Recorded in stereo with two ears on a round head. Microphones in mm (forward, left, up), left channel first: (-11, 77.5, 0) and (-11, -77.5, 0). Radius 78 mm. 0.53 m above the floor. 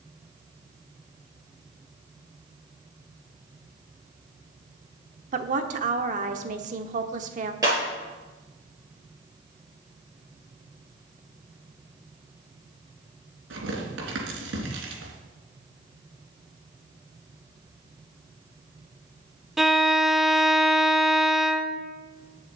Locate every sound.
5.3 s a woman speaking: 45° right (ahead or behind), 1.1 m
7.6 s breaking glass: 20° right (ahead or behind), 7 m
13.5 s tearing paper: 75° right (ahead or behind), 3.5 m
19.6 s a violin: centre (ahead or behind), 0.6 m